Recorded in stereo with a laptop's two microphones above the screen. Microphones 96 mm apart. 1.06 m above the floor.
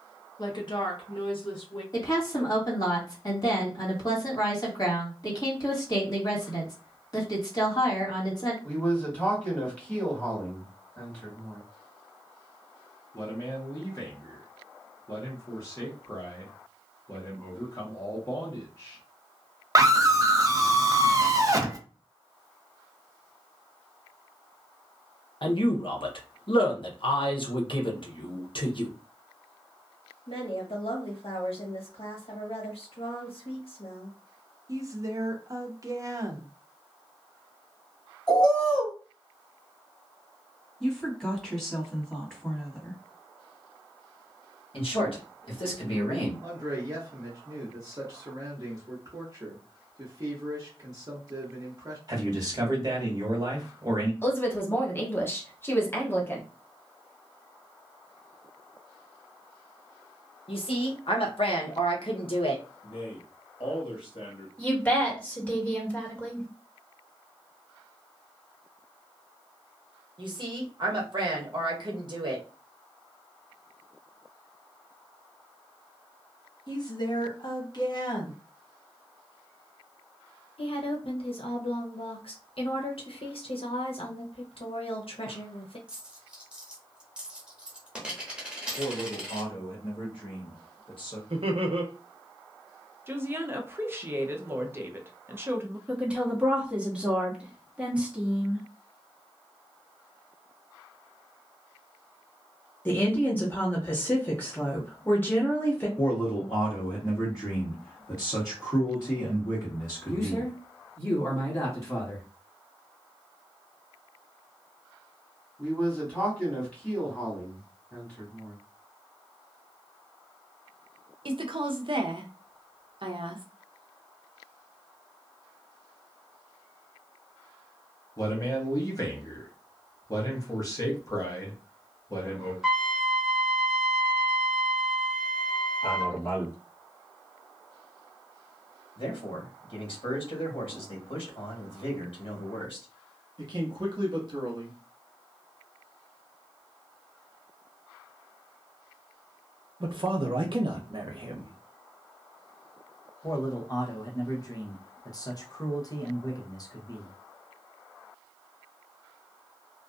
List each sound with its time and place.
0.4 s a woman speaking: 40° left (ahead or behind), 0.6 m; by 1.8 s 65° left (ahead or behind), 1.3 m
1.9 s a woman speaking: 40° left (ahead or behind), 1.5 m
8.6 s a man speaking: 15° left (ahead or behind), 1.7 m
13.1 s a man speaking: 30° left (ahead or behind), 1.0 m
19.8 s a scream: 35° right (ahead or behind), 0.8 m
25.4 s a man speaking: 55° left (ahead or behind), 0.7 m
30.3 s a woman speaking: 65° left (ahead or behind), 1.4 m
34.7 s a woman speaking: 35° right (ahead or behind), 0.7 m
38.3 s a bird: 10° left (ahead or behind), 1.7 m
40.8 s a woman speaking: 5° left (ahead or behind), 1.5 m
44.7 s a man speaking: 65° left (ahead or behind), 1.4 m
46.4 s a man speaking: 35° right (ahead or behind), 1.1 m
52.1 s a man speaking: 35° right (ahead or behind), 1.3 m
54.2 s a woman speaking: 20° left (ahead or behind), 0.7 m
60.5 s a woman speaking: 65° left (ahead or behind), 0.9 m
62.8 s a man speaking: 60° left (ahead or behind), 1.5 m
64.6 s a woman speaking: 15° left (ahead or behind), 1.5 m
70.2 s a woman speaking: 50° right (ahead or behind), 1.1 m
76.7 s a woman speaking: 45° left (ahead or behind), 0.7 m
80.6 s a woman speaking: 65° left (ahead or behind), 0.7 m
85.9 s a dropped coin: 10° right (ahead or behind), 0.6 m
88.8 s a man speaking: 60° left (ahead or behind), 1.1 m
91.3 s laughter: 70° right (ahead or behind), 0.6 m
93.1 s a woman speaking: 20° right (ahead or behind), 0.6 m
95.9 s a woman speaking: 10° right (ahead or behind), 1.0 m
102.8 s a woman speaking: 15° left (ahead or behind), 0.6 m
106.0 s a man speaking: 30° left (ahead or behind), 1.2 m
110.1 s a man speaking: 30° left (ahead or behind), 1.7 m
115.6 s a man speaking: 5° left (ahead or behind), 0.9 m
121.2 s a woman speaking: 55° right (ahead or behind), 0.6 m
128.2 s a man speaking: 35° left (ahead or behind), 0.8 m
132.6 s a trumpet: 5° right (ahead or behind), 0.9 m
135.8 s a man speaking: 25° left (ahead or behind), 1.1 m
139.0 s a man speaking: 60° left (ahead or behind), 1.4 m
143.4 s a man speaking: 45° right (ahead or behind), 1.1 m
149.8 s a man speaking: 55° right (ahead or behind), 0.9 m
153.2 s a man speaking: 40° left (ahead or behind), 0.9 m